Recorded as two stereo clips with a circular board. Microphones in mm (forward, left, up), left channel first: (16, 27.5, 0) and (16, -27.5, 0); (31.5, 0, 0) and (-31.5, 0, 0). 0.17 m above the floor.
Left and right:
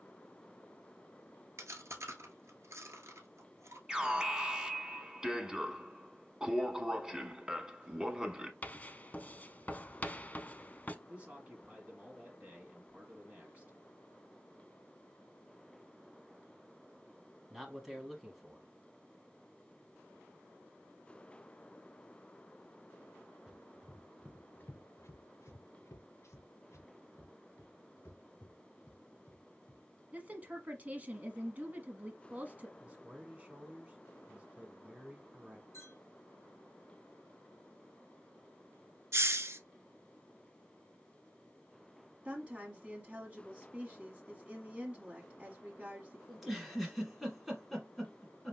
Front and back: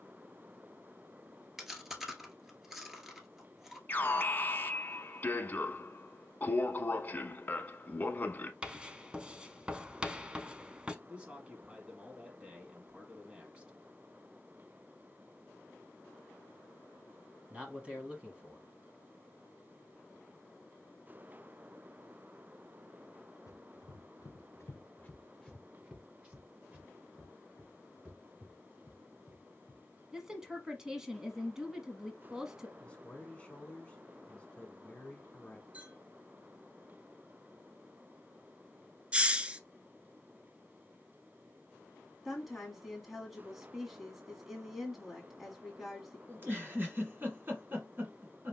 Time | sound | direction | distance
1.6 | chewing | 95° right | 1.1 m
3.9 | an alarm | 25° right | 0.8 m
8.6 | writing | 120° left | 0.6 m
11.1 | a man speaking | 125° right | 1.6 m
17.5 | a man speaking | 165° right | 1.3 m
23.5 | running footsteps | 10° right | 1.0 m
30.1 | a woman speaking | 110° right | 1.1 m
32.8 | a man speaking | 50° right | 1.3 m
35.7 | a clink | 120° left | 3.5 m
39.1 | a hiss | 110° right | 0.5 m
42.2 | a woman speaking | 95° right | 1.5 m
46.3 | a giggle | straight behind | 1.8 m